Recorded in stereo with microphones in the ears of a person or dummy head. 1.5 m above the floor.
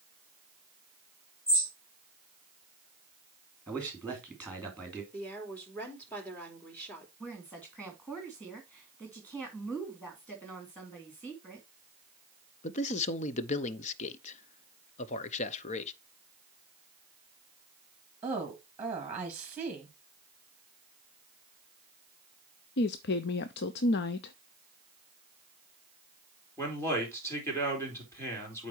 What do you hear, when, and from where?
1.5 s a bird: 20° left (ahead or behind), 2.5 m
3.7 s a man speaking: 5° left (ahead or behind), 2.5 m
5.1 s a woman speaking: 10° left (ahead or behind), 2.5 m
7.2 s a woman speaking: 5° left (ahead or behind), 3 m
12.6 s a man speaking: 40° left (ahead or behind), 0.7 m
18.2 s a woman speaking: 10° right (ahead or behind), 2.5 m
22.8 s a woman speaking: 55° left (ahead or behind), 0.5 m
26.6 s a man speaking: 15° left (ahead or behind), 3.5 m